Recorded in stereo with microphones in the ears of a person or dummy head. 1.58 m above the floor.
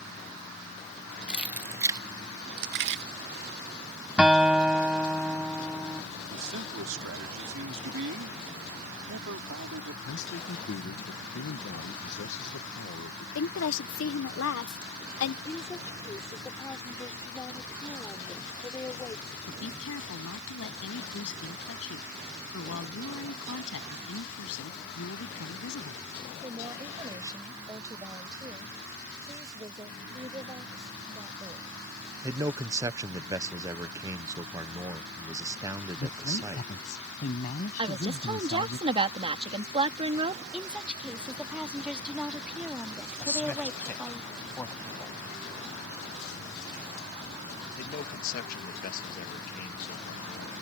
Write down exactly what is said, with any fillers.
The simplest strategy seems to be, never bother to princely concluded that the human body possesses the power of the... I think that I should see him at last. And Princess Peace is the passengers without a cloud for their weight. Be careful not to let any priest touch you, for while you are in contact with any person, you will become visible. For more information or to volunteer, please visit LibriVox dot org. I had no conception that vessels ever came so far north and was astounded at the sight. I was just telling Jackson about the match against Blackburn Road. In such cases, the passengers do not appear on deck, for they are waiting for I had no conception that vessels ever came so far north.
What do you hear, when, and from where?
1.3 s keys jangling: 5° right (ahead or behind); by 3.0 s 50° right (ahead or behind)
4.2 s a guitar: 5° right (ahead or behind)
6.3 s a man speaking: 80° right
10.1 s a man speaking: 70° left (ahead or behind)
13.3 s a woman speaking: 80° left
15.4 s a woman speaking: 15° left (ahead or behind)
19.5 s a woman speaking: 75° left (ahead or behind)
26.4 s a woman speaking: 20° right (ahead or behind)
32.2 s a man speaking: 20° right (ahead or behind)
36.0 s a man speaking: 45° left (ahead or behind)
37.8 s a woman speaking: 30° right (ahead or behind)
40.5 s a woman speaking: 5° right (ahead or behind)
43.2 s a man speaking: 10° left (ahead or behind)
47.8 s a man speaking: 55° left (ahead or behind)